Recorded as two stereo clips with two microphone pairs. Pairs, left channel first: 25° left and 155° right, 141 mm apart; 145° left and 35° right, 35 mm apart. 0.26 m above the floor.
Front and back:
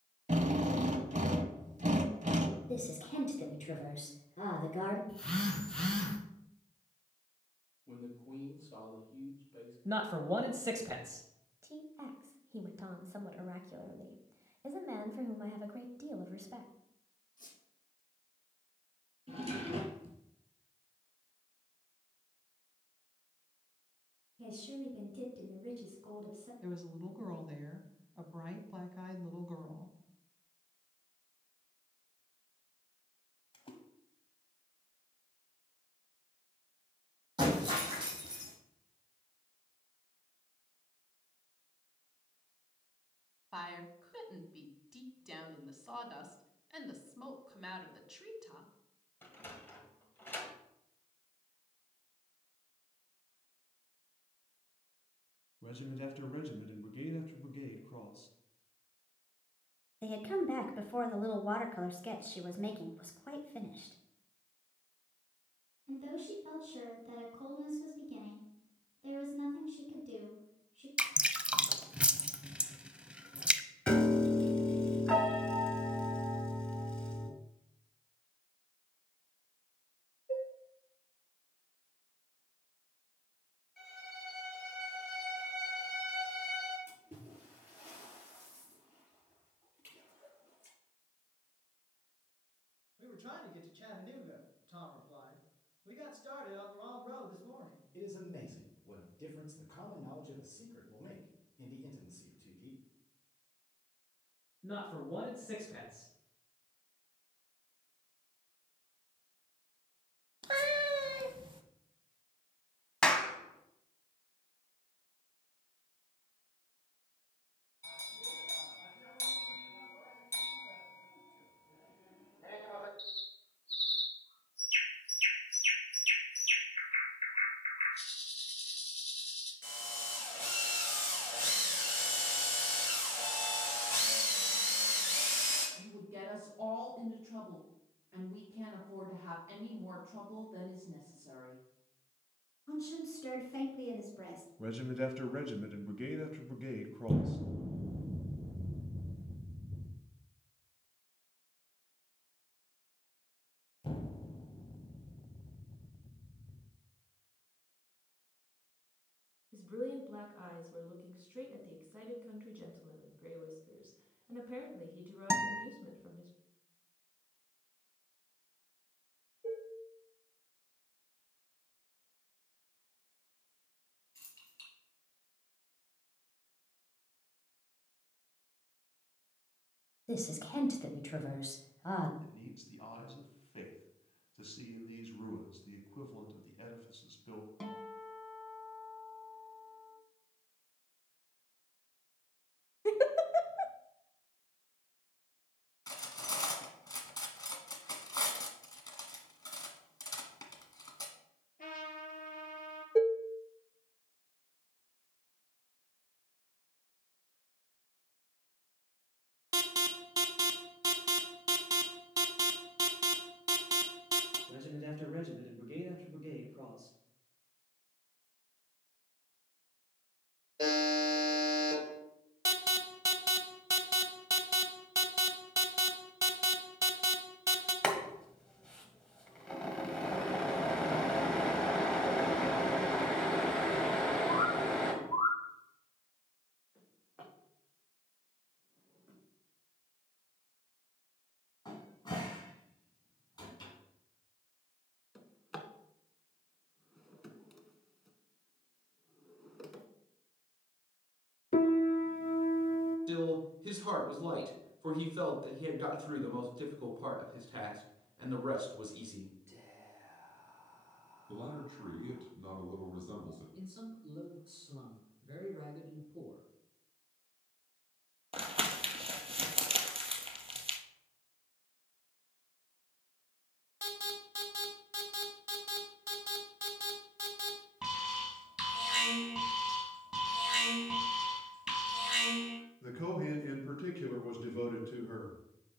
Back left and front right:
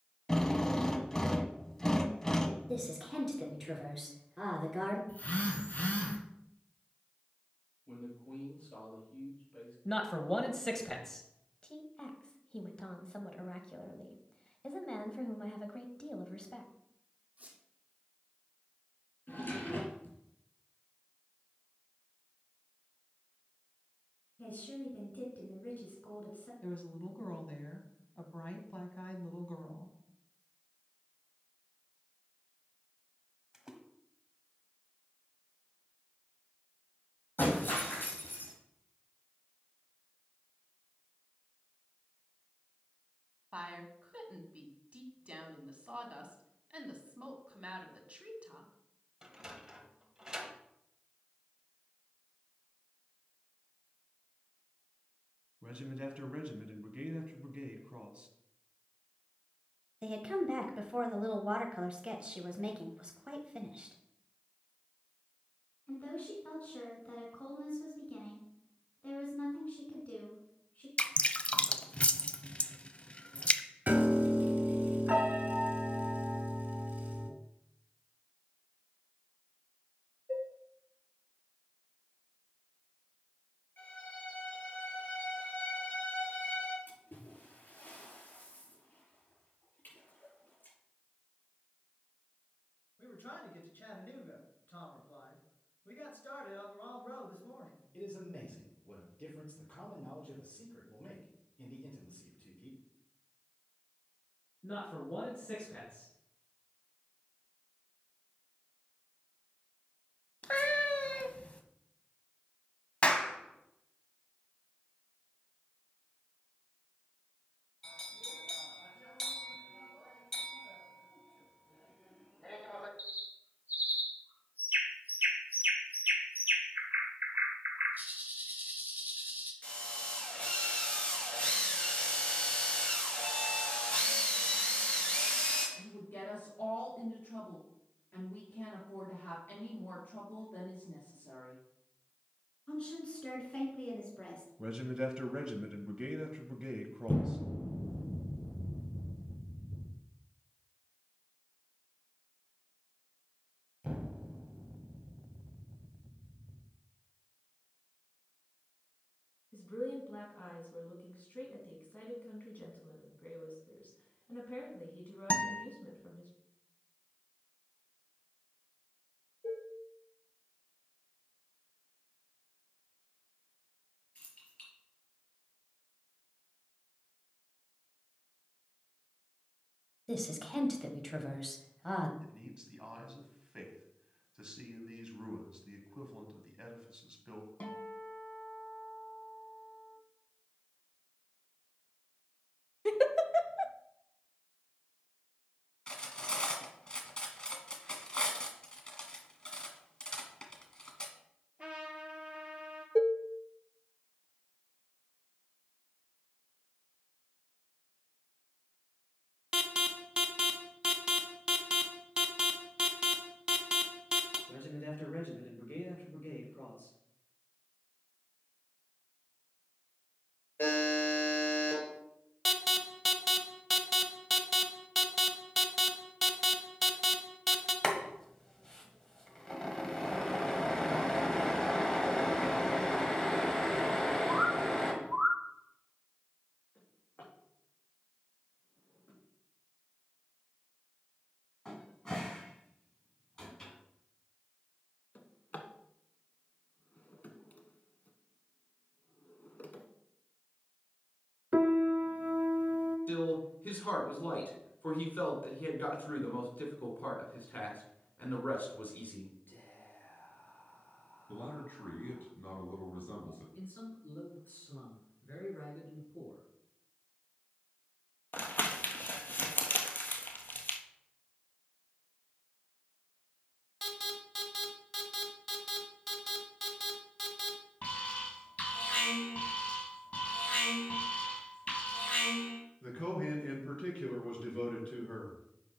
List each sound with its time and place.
0.3 s a drill: 145° right, 0.8 m
2.7 s a woman speaking: 55° left, 3.5 m
5.1 s a phone buzzing: 115° left, 1.8 m
7.9 s a man speaking: 95° left, 5 m
9.8 s a man speaking: 165° right, 1.0 m
11.6 s a woman speaking: 165° left, 1.3 m
17.4 s a squeak: 10° left, 2.5 m
19.3 s a drawer: 160° left, 3.5 m
24.4 s a woman speaking: 160° left, 3 m
26.6 s a woman speaking: 125° left, 1.9 m
33.5 s a splash: 35° left, 1.4 m
37.4 s breaking glass: 150° left, 4.5 m
43.5 s a woman speaking: 70° right, 1.8 m
49.2 s a sliding door: 20° right, 1.6 m
55.6 s a man speaking: 10° left, 1.6 m
60.0 s a woman speaking: 45° right, 1.1 m
65.9 s a woman speaking: 175° left, 2 m
71.0 s dripping: 135° left, 0.6 m
73.9 s a piano: 60° right, 2 m
80.3 s dishes clattering: 60° left, 3 m
83.8 s a violin: 115° left, 5 m
86.9 s a splash: 130° left, 6 m
93.0 s a man speaking: 155° left, 3.5 m
97.9 s a man speaking: 95° left, 5 m
104.6 s a man speaking: 110° left, 3.5 m
110.4 s a cat meowing: 165° left, 0.9 m
113.0 s a clap: 110° left, 1.5 m
117.8 s a bell: 85° left, 1.5 m
123.0 s a bird: 15° right, 2 m
129.6 s a drill: 100° left, 5 m
135.8 s a woman speaking: 135° left, 4 m
142.7 s a woman speaking: 90° left, 3.5 m
144.6 s a man speaking: 75° right, 1.0 m
147.1 s an explosion: 165° left, 3 m
153.8 s an explosion: straight ahead, 0.8 m
159.5 s a woman speaking: 130° left, 3 m
165.3 s a guitar: 145° left, 1.0 m
169.4 s dishes clattering: 125° left, 4.5 m
174.2 s keys jangling: 95° left, 4 m
180.1 s a woman speaking: 65° left, 1.6 m
182.2 s a man speaking: 20° left, 2 m
187.6 s a guitar: 115° left, 1.6 m
192.8 s a giggle: 85° left, 0.7 m
195.9 s cutlery clinking: 90° left, 1.6 m
201.6 s a trumpet: 25° left, 3 m
202.9 s dishes clattering: 140° left, 0.6 m
209.5 s an alarm: 95° right, 1.2 m
214.5 s a man speaking: 145° left, 4.5 m
220.6 s a buzzer: 145° left, 4 m
222.4 s an alarm: 130° right, 1.1 m
227.8 s boiling: 105° left, 1.7 m
234.3 s a bird: 25° left, 1.0 m
236.8 s a drawer: 130° left, 4.5 m
241.7 s a cupboard door: 80° left, 2.5 m
245.2 s a drawer: 120° left, 1.2 m
251.5 s a piano: straight ahead, 0.9 m
253.1 s a man speaking: 155° left, 2.5 m
259.5 s whispering: 135° left, 4 m
261.3 s a man speaking: 155° left, 4 m
263.5 s a man speaking: 150° left, 5 m
268.3 s crumpling: 160° left, 1.3 m
273.8 s an alarm: 130° right, 1.7 m
277.8 s an alarm: 125° left, 3 m
282.8 s a man speaking: 95° left, 4 m